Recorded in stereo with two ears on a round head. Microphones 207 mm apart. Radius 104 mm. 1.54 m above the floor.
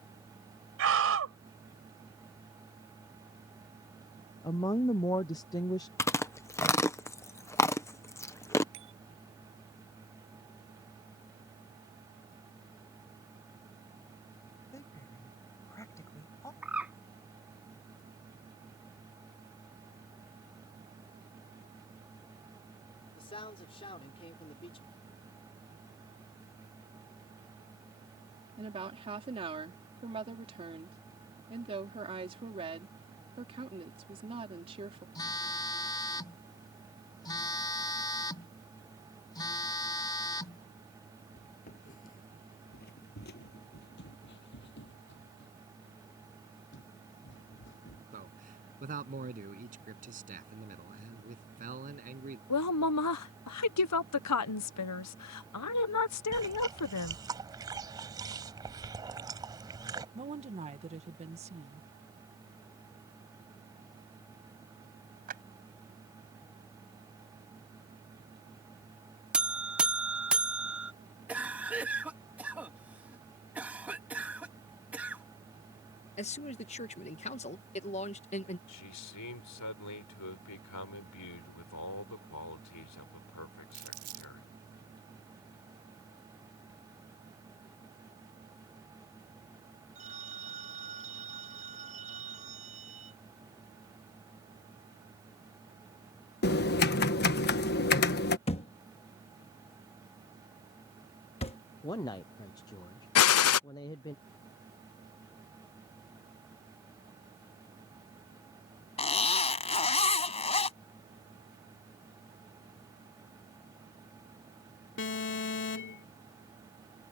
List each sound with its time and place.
0.8 s a scream: 60° right (ahead or behind)
4.4 s a woman speaking: 15° left (ahead or behind)
6.0 s chewing: 10° left (ahead or behind)
8.7 s a bicycle bell: 60° right (ahead or behind)
14.7 s a woman speaking: 15° left (ahead or behind)
16.6 s a bird: 5° right (ahead or behind)
23.1 s a man speaking: 25° left (ahead or behind)
28.6 s a woman speaking: 25° right (ahead or behind)
35.1 s a phone buzzing: 20° left (ahead or behind)
41.4 s footsteps: 30° left (ahead or behind); by 48.0 s 55° left (ahead or behind)
48.1 s a man speaking: 35° right (ahead or behind)
52.5 s a woman speaking: 80° left
56.3 s chewing: 15° right (ahead or behind)
60.1 s a woman speaking: 30° right (ahead or behind)
65.3 s a clap: 40° right (ahead or behind)
69.3 s a buzzer: 5° right (ahead or behind)
71.3 s a cough: 5° right (ahead or behind)
76.2 s a man speaking: 30° left (ahead or behind)
78.7 s a man speaking: 80° left
83.7 s crumpling: 70° right (ahead or behind)
90.0 s a phone ringing: 30° right (ahead or behind)
96.4 s typing on a keyboard: 45° left (ahead or behind)
98.5 s a thud: 25° left (ahead or behind)
101.8 s a man speaking: 15° left (ahead or behind)
103.2 s a gunshot: 65° left (ahead or behind)
109.0 s a zipper: 30° left (ahead or behind)
115.0 s an alarm: 55° left (ahead or behind)